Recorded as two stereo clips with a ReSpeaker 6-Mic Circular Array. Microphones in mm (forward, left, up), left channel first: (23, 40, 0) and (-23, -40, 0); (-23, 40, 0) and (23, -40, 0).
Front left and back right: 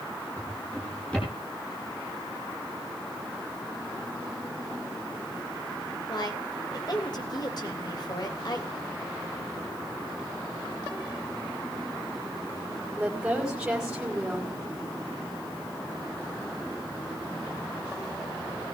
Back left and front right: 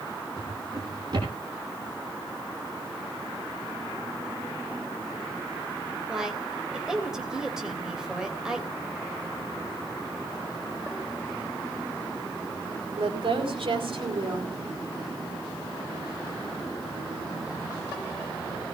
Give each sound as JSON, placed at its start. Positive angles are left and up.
{"t": 0.4, "sound": "a drawer", "azimuth_deg": -15, "distance_m": 10.0}
{"t": 6.1, "sound": "a woman speaking", "azimuth_deg": 20, "distance_m": 3.0}
{"t": 13.0, "sound": "a woman speaking", "azimuth_deg": -40, "distance_m": 5.0}